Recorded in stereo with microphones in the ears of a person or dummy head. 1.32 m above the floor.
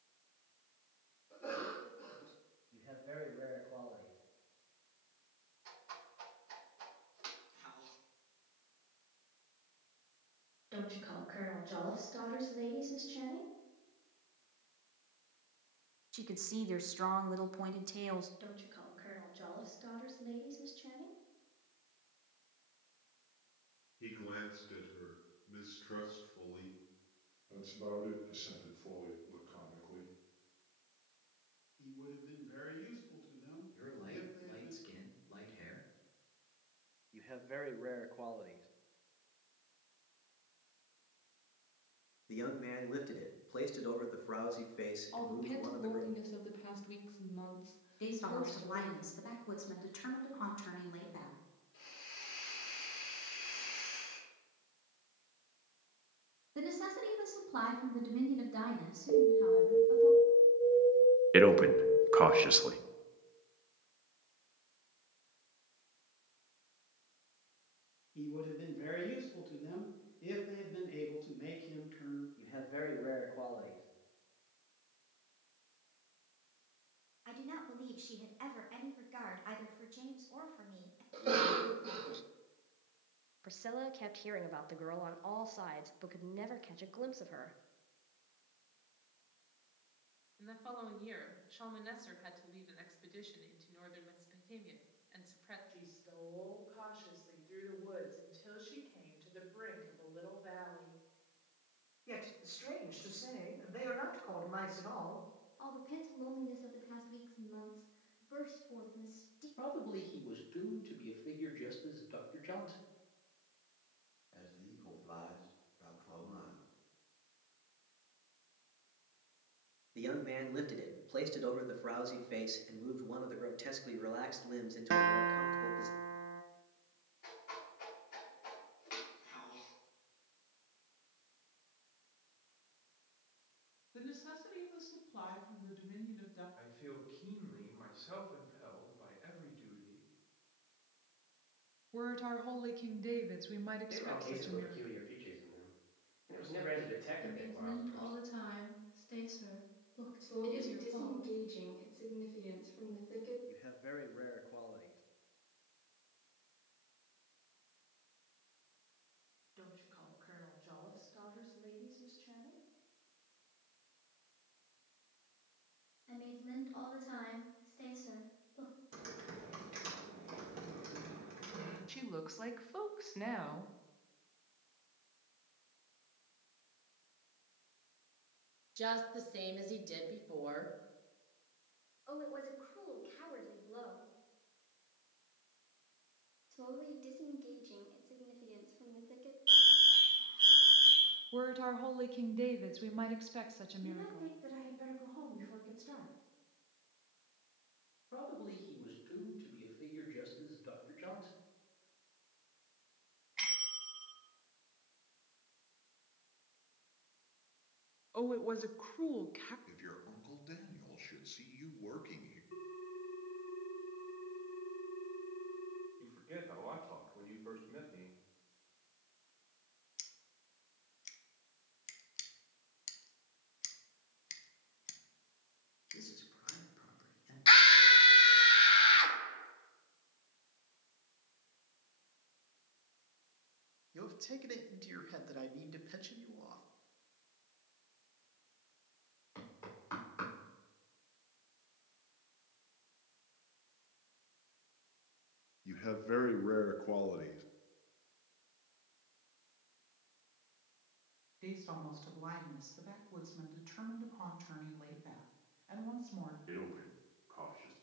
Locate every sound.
1.3 s a cough: 15° left (ahead or behind), 3 m
2.7 s a man speaking: 40° right (ahead or behind), 3 m
5.7 s a whoosh: 70° right (ahead or behind), 1.0 m
10.7 s a woman speaking: 15° right (ahead or behind), 2.5 m
16.1 s a woman speaking: 70° right (ahead or behind), 0.7 m
18.4 s a woman speaking: 30° right (ahead or behind), 2 m
24.0 s a man speaking: 50° left (ahead or behind), 1.5 m
27.5 s a man speaking: 25° right (ahead or behind), 3 m
31.8 s a man speaking: 85° left, 2.5 m
33.7 s a man speaking: 85° left, 2.5 m
37.1 s a man speaking: centre (ahead or behind), 0.6 m
42.3 s a man speaking: 60° left (ahead or behind), 1.0 m
45.1 s a woman speaking: 40° left (ahead or behind), 1.7 m
48.0 s a woman speaking: 60° left (ahead or behind), 1.5 m
51.7 s a hiss: 80° left, 2.5 m
56.5 s a woman speaking: 70° right (ahead or behind), 1.5 m
59.1 s an alarm: 20° right (ahead or behind), 3.5 m
61.3 s a man speaking: 5° right (ahead or behind), 0.5 m
68.2 s a man speaking: 45° left (ahead or behind), 1.2 m
72.4 s a man speaking: 20° left (ahead or behind), 1.1 m
77.2 s a woman speaking: 45° right (ahead or behind), 1.2 m
81.1 s a cough: 30° right (ahead or behind), 0.9 m
83.4 s a woman speaking: 50° right (ahead or behind), 0.6 m
90.4 s a woman speaking: centre (ahead or behind), 1.8 m
95.7 s a woman speaking: 10° right (ahead or behind), 3 m
102.1 s a man speaking: 5° left (ahead or behind), 3 m
105.6 s a woman speaking: 55° left (ahead or behind), 2 m
109.6 s a man speaking: 55° left (ahead or behind), 2 m
114.3 s a man speaking: 15° left (ahead or behind), 3 m
120.0 s a man speaking: 50° right (ahead or behind), 1.7 m
124.9 s a guitar: 70° right (ahead or behind), 0.6 m
127.2 s a whoosh: 45° left (ahead or behind), 1.3 m
133.9 s a woman speaking: 75° left (ahead or behind), 1.5 m
136.6 s a man speaking: 5° left (ahead or behind), 3.5 m
141.9 s a woman speaking: 15° right (ahead or behind), 1.1 m
143.9 s a man speaking: 30° left (ahead or behind), 2.5 m
147.2 s a woman speaking: 55° left (ahead or behind), 2 m
150.2 s a woman speaking: 20° left (ahead or behind), 3 m
153.5 s a man speaking: 65° left (ahead or behind), 0.8 m
159.6 s a woman speaking: 30° right (ahead or behind), 3.5 m
166.1 s a woman speaking: 35° left (ahead or behind), 3.5 m
168.9 s typing on a keyboard: 45° right (ahead or behind), 1.8 m
171.9 s a woman speaking: 10° right (ahead or behind), 0.7 m
178.8 s a woman speaking: 45° right (ahead or behind), 1.4 m
182.1 s a woman speaking: 15° left (ahead or behind), 2.5 m
186.5 s a woman speaking: 40° right (ahead or behind), 1.2 m
189.5 s a fire alarm: 25° right (ahead or behind), 1.1 m
191.3 s a woman speaking: 35° right (ahead or behind), 0.7 m
193.8 s a woman speaking: 60° right (ahead or behind), 1.3 m
198.1 s a man speaking: 45° left (ahead or behind), 2.5 m
203.4 s a bell: centre (ahead or behind), 1.2 m
208.1 s a woman speaking: 10° left (ahead or behind), 0.5 m
209.7 s a man speaking: 55° left (ahead or behind), 1.0 m
212.5 s a ringtone: 50° left (ahead or behind), 0.7 m
216.0 s a man speaking: 25° right (ahead or behind), 3.5 m
220.0 s scissors: 45° left (ahead or behind), 0.8 m
225.9 s a man speaking: 75° left (ahead or behind), 1.5 m
227.5 s a scream: 35° left (ahead or behind), 0.9 m
233.9 s a man speaking: 85° right, 1.0 m
239.3 s knocking: 20° left (ahead or behind), 3.5 m
245.7 s a man speaking: 70° left (ahead or behind), 0.5 m
251.4 s a woman speaking: 50° right (ahead or behind), 1.5 m
256.5 s a man speaking: 30° right (ahead or behind), 2.5 m